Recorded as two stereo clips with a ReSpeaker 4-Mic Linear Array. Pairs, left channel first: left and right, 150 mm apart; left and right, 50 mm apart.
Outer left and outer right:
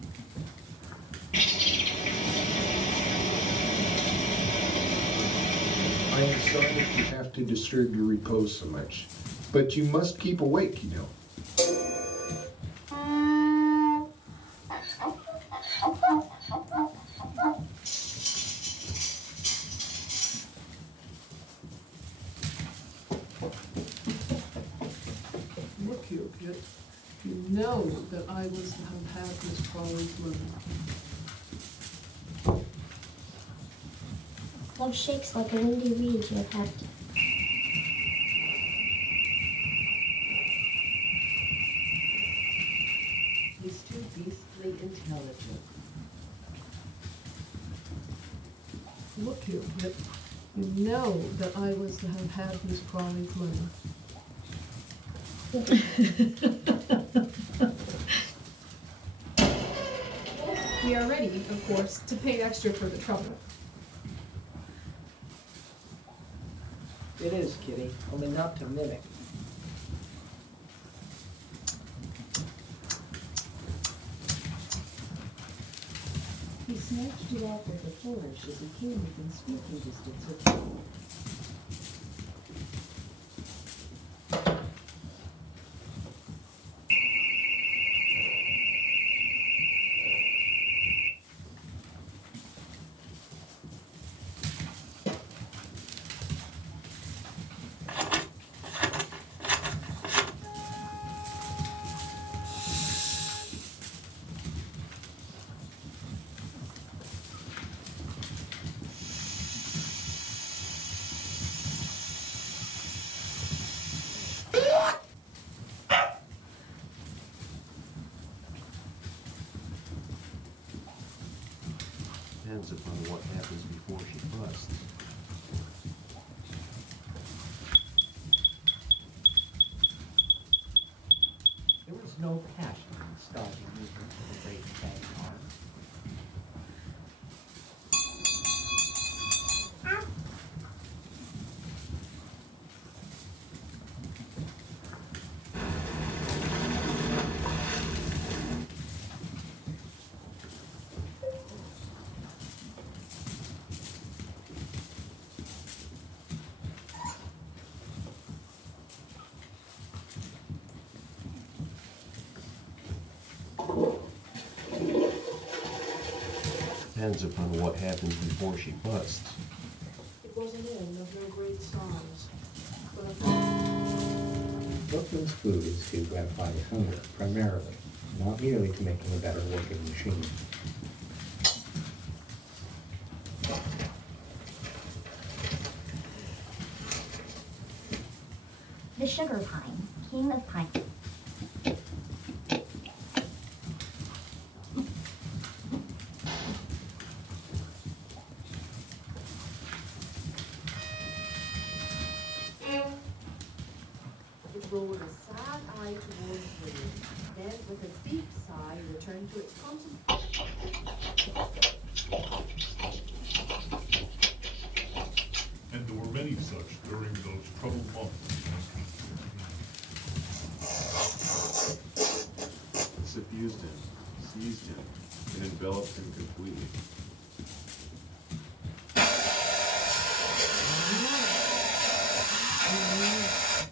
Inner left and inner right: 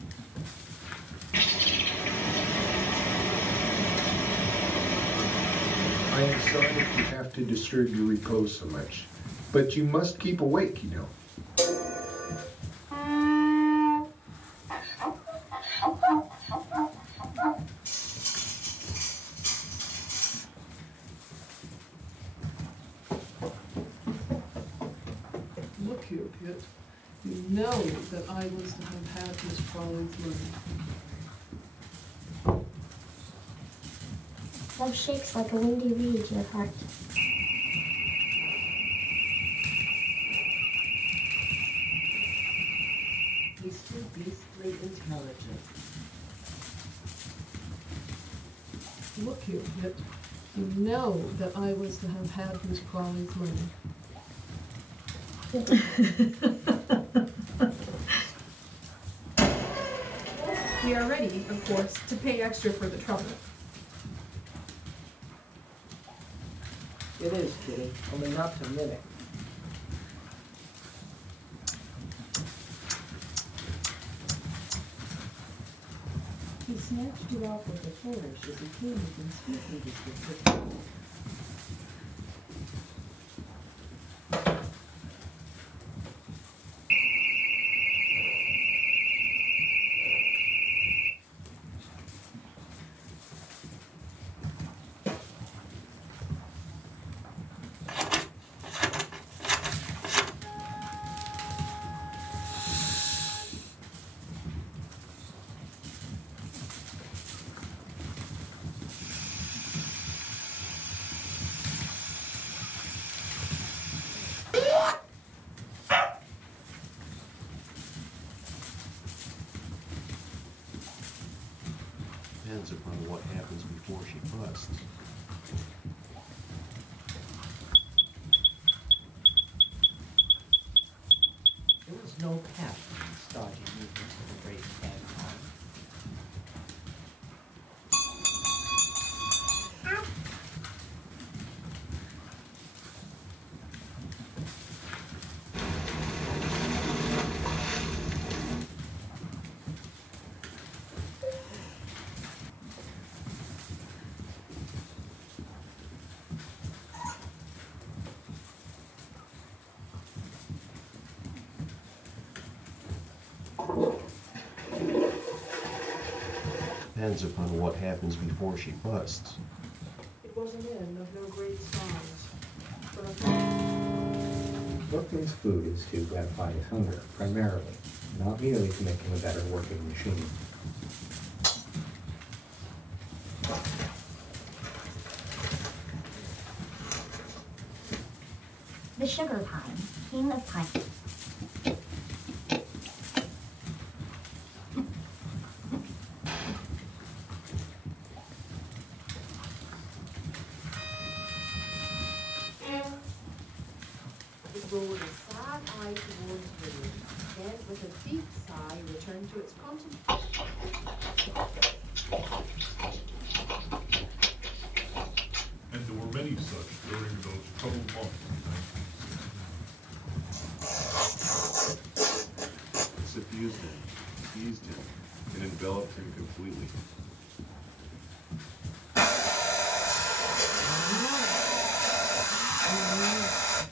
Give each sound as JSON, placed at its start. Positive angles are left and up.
{"t": 1.3, "sound": "a bird", "side_deg": 55, "distance_m": 1.1}
{"t": 6.1, "sound": "a man speaking", "side_deg": 30, "distance_m": 1.7}
{"t": 11.6, "sound": "a chime", "side_deg": 30, "distance_m": 2.0}
{"t": 12.9, "sound": "a shout", "side_deg": 25, "distance_m": 1.7}
{"t": 17.9, "sound": "cutlery clinking", "side_deg": 50, "distance_m": 1.2}
{"t": 23.1, "sound": "running footsteps", "side_deg": 50, "distance_m": 0.6}
{"t": 25.8, "sound": "a woman speaking", "side_deg": 20, "distance_m": 1.6}
{"t": 32.5, "sound": "knocking", "side_deg": 45, "distance_m": 1.1}
{"t": 34.8, "sound": "a woman speaking", "side_deg": 40, "distance_m": 1.4}
{"t": 37.2, "sound": "an alarm", "side_deg": -25, "distance_m": 1.3}
{"t": 43.6, "sound": "a woman speaking", "side_deg": 55, "distance_m": 3.0}
{"t": 49.2, "sound": "a woman speaking", "side_deg": -10, "distance_m": 1.3}
{"t": 55.5, "sound": "a giggle", "side_deg": 65, "distance_m": 1.2}
{"t": 59.4, "sound": "a door slam", "side_deg": 50, "distance_m": 2.5}
{"t": 60.8, "sound": "a woman speaking", "side_deg": 35, "distance_m": 2.0}
{"t": 67.2, "sound": "a man speaking", "side_deg": 50, "distance_m": 1.9}
{"t": 71.7, "sound": "ticking", "side_deg": 5, "distance_m": 1.2}
{"t": 76.7, "sound": "a woman speaking", "side_deg": 35, "distance_m": 2.5}
{"t": 80.5, "sound": "a thud", "side_deg": -20, "distance_m": 0.6}
{"t": 84.3, "sound": "a door slam", "side_deg": 25, "distance_m": 1.1}
{"t": 86.9, "sound": "an alarm", "side_deg": -15, "distance_m": 2.0}
{"t": 95.1, "sound": "a snare drum", "side_deg": 45, "distance_m": 1.8}
{"t": 97.9, "sound": "scissors", "side_deg": -10, "distance_m": 0.6}
{"t": 100.4, "sound": "a flute", "side_deg": 15, "distance_m": 1.6}
{"t": 102.4, "sound": "a hiss", "side_deg": 45, "distance_m": 1.9}
{"t": 108.9, "sound": "a hiss", "side_deg": -40, "distance_m": 0.6}
{"t": 114.5, "sound": "a shout", "side_deg": -5, "distance_m": 0.9}
{"t": 115.9, "sound": "a dog barking", "side_deg": -40, "distance_m": 0.7}
{"t": 122.4, "sound": "a man speaking", "side_deg": -15, "distance_m": 1.1}
{"t": 127.7, "sound": "an alarm", "side_deg": 25, "distance_m": 1.1}
{"t": 131.9, "sound": "a man speaking", "side_deg": -15, "distance_m": 1.3}
{"t": 137.9, "sound": "a bell", "side_deg": 60, "distance_m": 1.8}
{"t": 139.8, "sound": "a child speaking", "side_deg": 15, "distance_m": 0.9}
{"t": 145.5, "sound": "breathing", "side_deg": 10, "distance_m": 0.8}
{"t": 151.2, "sound": "dishes clattering", "side_deg": 25, "distance_m": 1.4}
{"t": 156.9, "sound": "a squeak", "side_deg": 70, "distance_m": 2.5}
{"t": 163.6, "sound": "a toilet flushing", "side_deg": 40, "distance_m": 0.8}
{"t": 166.9, "sound": "a man speaking", "side_deg": -5, "distance_m": 1.2}
{"t": 170.2, "sound": "a woman speaking", "side_deg": 45, "distance_m": 2.5}
{"t": 173.2, "sound": "a guitar", "side_deg": 35, "distance_m": 1.1}
{"t": 174.9, "sound": "a man speaking", "side_deg": 55, "distance_m": 2.5}
{"t": 181.4, "sound": "breaking glass", "side_deg": 60, "distance_m": 1.4}
{"t": 183.4, "sound": "crumpling", "side_deg": 65, "distance_m": 1.4}
{"t": 189.0, "sound": "a woman speaking", "side_deg": -15, "distance_m": 0.9}
{"t": 190.7, "sound": "ticking", "side_deg": 5, "distance_m": 0.5}
{"t": 194.7, "sound": "a whoosh", "side_deg": 35, "distance_m": 0.7}
{"t": 196.3, "sound": "an explosion", "side_deg": -30, "distance_m": 0.5}
{"t": 200.8, "sound": "a violin", "side_deg": -35, "distance_m": 1.0}
{"t": 202.6, "sound": "a violin", "side_deg": 45, "distance_m": 2.5}
{"t": 204.5, "sound": "a woman speaking", "side_deg": -10, "distance_m": 1.5}
{"t": 210.1, "sound": "chewing", "side_deg": 50, "distance_m": 2.0}
{"t": 215.7, "sound": "a man speaking", "side_deg": -20, "distance_m": 1.4}
{"t": 220.3, "sound": "tearing paper", "side_deg": 60, "distance_m": 1.9}
{"t": 223.0, "sound": "a man speaking", "side_deg": 25, "distance_m": 1.5}
{"t": 228.9, "sound": "breathing", "side_deg": 80, "distance_m": 1.9}